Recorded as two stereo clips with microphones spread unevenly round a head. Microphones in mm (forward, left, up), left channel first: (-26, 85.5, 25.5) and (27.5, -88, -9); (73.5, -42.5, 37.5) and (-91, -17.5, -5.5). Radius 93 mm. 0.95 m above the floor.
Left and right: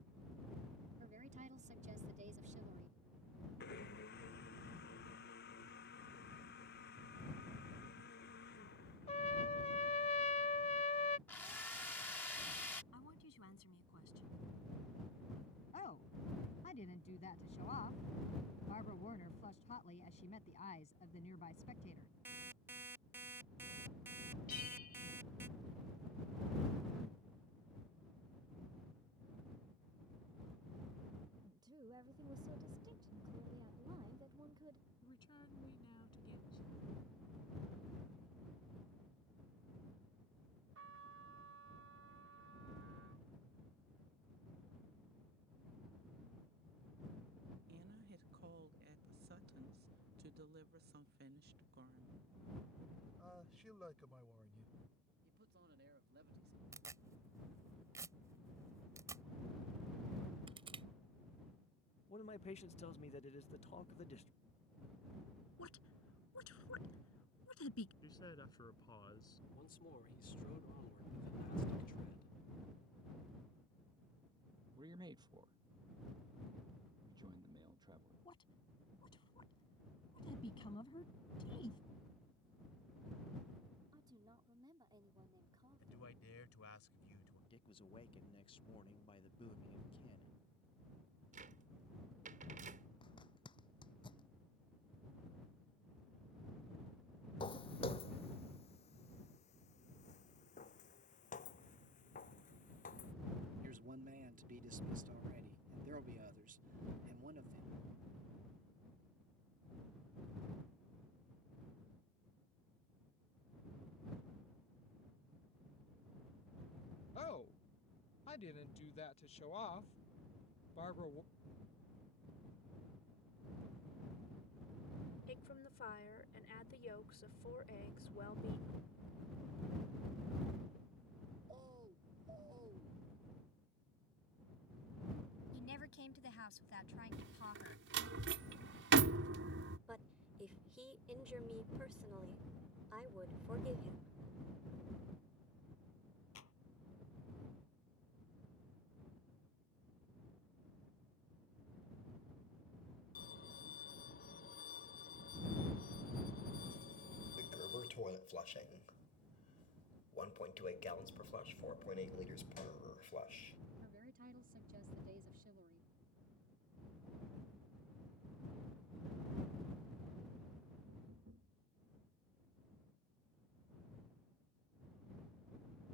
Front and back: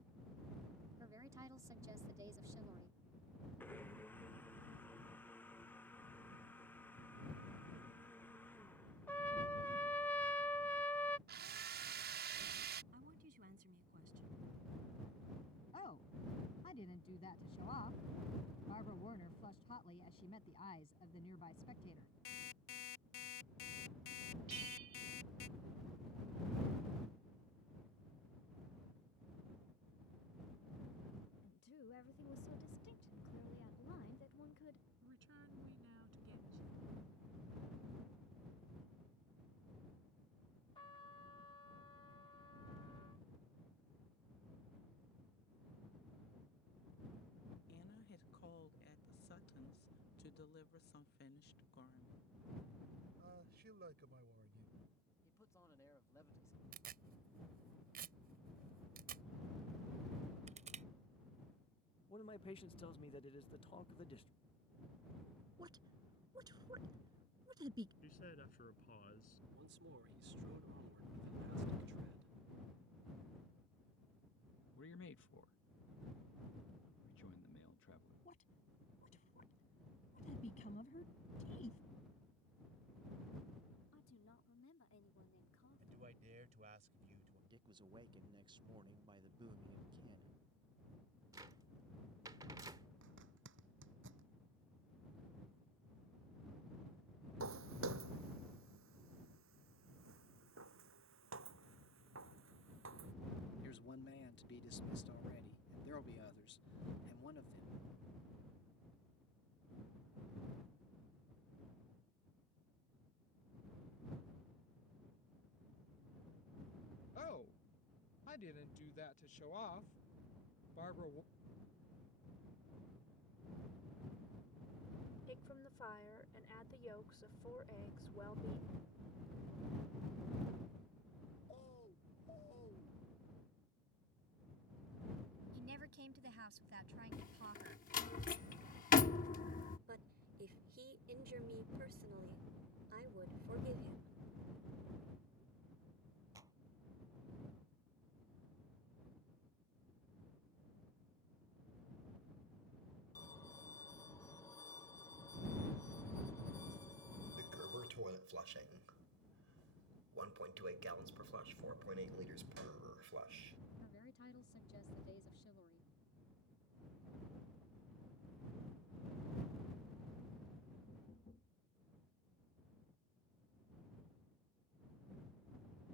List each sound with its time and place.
1.0 s a woman speaking: 120° right
3.6 s a blender: 70° left
9.1 s a trumpet: 95° left
11.3 s a drill: 170° right
12.9 s a woman speaking: 125° left
15.7 s a woman speaking: 55° left
22.2 s an alarm clock: 5° left
24.5 s a bell: 150° left
31.4 s a woman speaking: 20° right
35.0 s a woman speaking: 175° left
40.8 s a trumpet: 75° right
47.7 s a woman speaking: 40° right
53.2 s a man speaking: 160° right
55.2 s a man speaking: 90° right
56.7 s tearing paper: 150° right
60.5 s crushing: 140° right
62.1 s a man speaking: 55° left
65.6 s a woman speaking: 100° left
68.0 s a man speaking: 40° left
69.5 s a man speaking: 155° left
74.8 s a man speaking: 10° right
78.2 s a woman speaking: 40° left
83.9 s a woman speaking: 5° right
85.8 s a man speaking: 115° left
87.5 s a man speaking: 170° left
91.3 s a cupboard door: 120° right
93.0 s a zipper: 170° left
97.4 s footsteps: 165° left; by 103.1 s 150° left
103.6 s a man speaking: 30° right
117.2 s a woman speaking: 45° left
125.3 s a woman speaking: 65° left
131.5 s a bird: straight ahead
135.5 s a woman speaking: 135° left
137.1 s a door slam: 50° right
139.9 s a woman speaking: 160° right
146.3 s a clap: 95° left
153.2 s a violin: 65° left
157.4 s a toilet flushing: 160° left
163.8 s a woman speaking: 35° right
170.9 s knocking: 65° right